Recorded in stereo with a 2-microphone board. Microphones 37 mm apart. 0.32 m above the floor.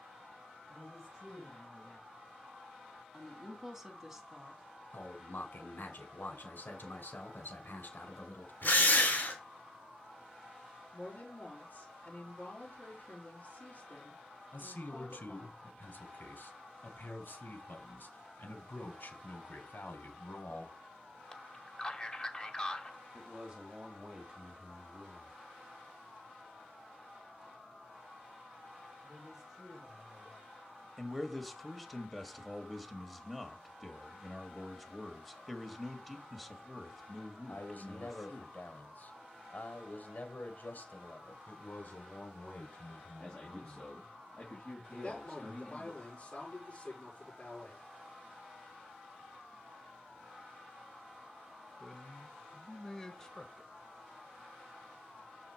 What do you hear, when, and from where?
0.7 s a man speaking: 10° right (ahead or behind), 3.5 m
3.1 s a woman speaking: 10° right (ahead or behind), 2 m
4.9 s a man speaking: 65° left (ahead or behind), 2.5 m
8.6 s a drill: 60° left (ahead or behind), 3 m
10.9 s a woman speaking: 50° left (ahead or behind), 5 m
14.5 s a man speaking: 65° left (ahead or behind), 2 m
21.3 s a man speaking: 20° left (ahead or behind), 1.2 m
23.1 s a man speaking: 25° right (ahead or behind), 1.1 m
29.0 s a man speaking: 15° right (ahead or behind), 5.5 m
31.0 s a man speaking: centre (ahead or behind), 1.3 m
37.5 s a man speaking: 50° left (ahead or behind), 1.3 m
41.5 s a man speaking: 55° left (ahead or behind), 1.7 m
43.2 s a man speaking: 25° left (ahead or behind), 3.5 m
44.9 s a man speaking: 35° left (ahead or behind), 7 m
51.8 s a man speaking: 15° left (ahead or behind), 1.2 m